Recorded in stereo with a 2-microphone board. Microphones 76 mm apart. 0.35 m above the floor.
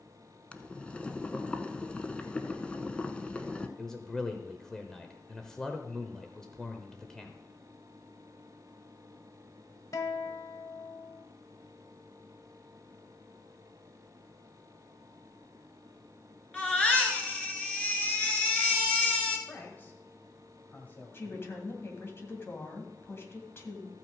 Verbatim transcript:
It was a brilliantly clear night, and a flood of moonlight was pouring into the camp. She returned the papers to the drawer, pushed it to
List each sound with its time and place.
0.5 s boiling: 15° left (ahead or behind), 0.8 m
3.8 s a man speaking: 10° left (ahead or behind), 0.9 m
9.9 s a guitar: 50° left (ahead or behind), 0.9 m
16.5 s a baby crying: 15° left (ahead or behind), 1.7 m
19.5 s a man speaking: 30° left (ahead or behind), 1.4 m
21.1 s a woman speaking: 35° left (ahead or behind), 2.5 m